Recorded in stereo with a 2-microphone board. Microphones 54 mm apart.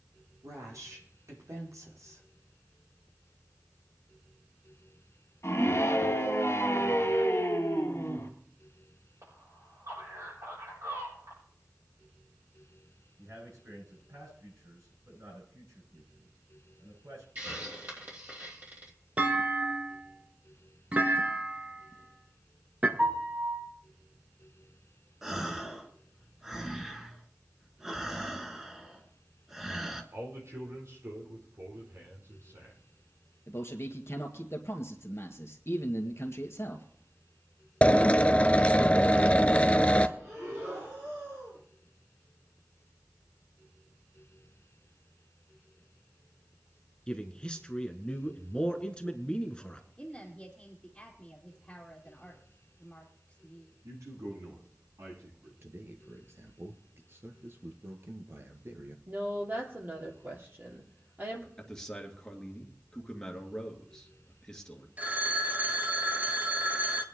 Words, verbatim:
Rash advances. You have experience of past futures, but not of future futures. And the question... All the children stood with folded hands and sang. The Bolsheviki cannot keep their promises to the masses, even in the country itself. Giving history a new and more intimate meaning for him. In them he attains the acme of his power as an artist, remarked Xi. You two go north. I take Britain. Today, for example, the circus was broken by a barrier. No, that's another question. I am... At the sight of Carlini, Cucumetto rose, a pistol in...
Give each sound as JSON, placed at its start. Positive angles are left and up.
{"t": 0.4, "sound": "a woman speaking", "side_deg": -75, "distance_m": 4.5}
{"t": 5.4, "sound": "a scream", "side_deg": 60, "distance_m": 2.5}
{"t": 9.2, "sound": "a man speaking", "side_deg": -75, "distance_m": 7.0}
{"t": 13.2, "sound": "a man speaking", "side_deg": -70, "distance_m": 7.5}
{"t": 17.4, "sound": "a hiss", "side_deg": -35, "distance_m": 3.0}
{"t": 19.2, "sound": "a clunk", "side_deg": -25, "distance_m": 1.6}
{"t": 23.0, "sound": "a piano", "side_deg": -45, "distance_m": 5.0}
{"t": 25.2, "sound": "a gasp", "side_deg": -10, "distance_m": 1.3}
{"t": 30.1, "sound": "a man speaking", "side_deg": -60, "distance_m": 4.0}
{"t": 33.5, "sound": "a man speaking", "side_deg": 55, "distance_m": 1.8}
{"t": 37.8, "sound": "a drill", "side_deg": 25, "distance_m": 0.6}
{"t": 40.2, "sound": "breathing", "side_deg": -45, "distance_m": 8.5}
{"t": 47.1, "sound": "a man speaking", "side_deg": 15, "distance_m": 1.1}
{"t": 50.0, "sound": "a woman speaking", "side_deg": 10, "distance_m": 2.5}
{"t": 53.8, "sound": "a man speaking", "side_deg": -80, "distance_m": 9.0}
{"t": 55.6, "sound": "a man speaking", "side_deg": -50, "distance_m": 1.6}
{"t": 59.1, "sound": "a woman speaking", "side_deg": -40, "distance_m": 2.5}
{"t": 61.6, "sound": "a man speaking", "side_deg": 10, "distance_m": 1.8}
{"t": 65.0, "sound": "a phone ringing", "side_deg": -30, "distance_m": 1.1}